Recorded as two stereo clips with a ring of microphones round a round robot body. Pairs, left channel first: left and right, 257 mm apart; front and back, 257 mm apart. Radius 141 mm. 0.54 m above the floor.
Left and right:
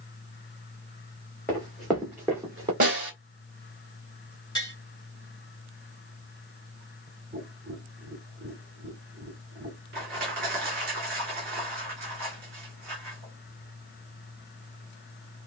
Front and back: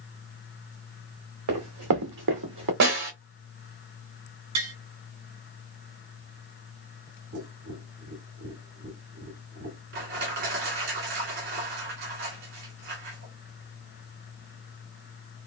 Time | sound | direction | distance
1.5 | running footsteps | 170° left | 1.8 m
2.8 | a snare drum | 150° right | 1.9 m
4.5 | tapping | 165° left | 2.0 m
7.3 | tapping | 155° right | 2.5 m
9.9 | crushing | 140° right | 2 m